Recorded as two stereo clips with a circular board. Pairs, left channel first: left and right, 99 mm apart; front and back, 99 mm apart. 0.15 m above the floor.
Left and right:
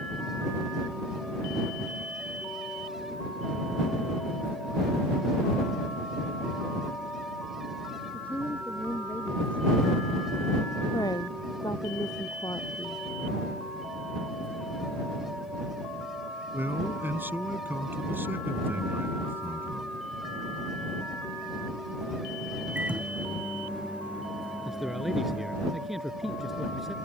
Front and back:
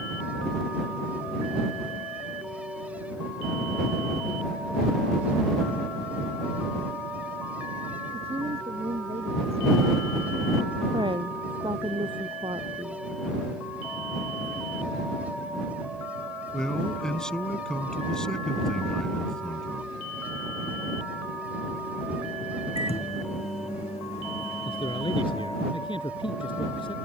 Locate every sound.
8.1 s a woman speaking: 165° left
10.9 s a woman speaking: 140° left
16.5 s a man speaking: 70° right
22.8 s a microwave: 10° right
24.6 s a man speaking: straight ahead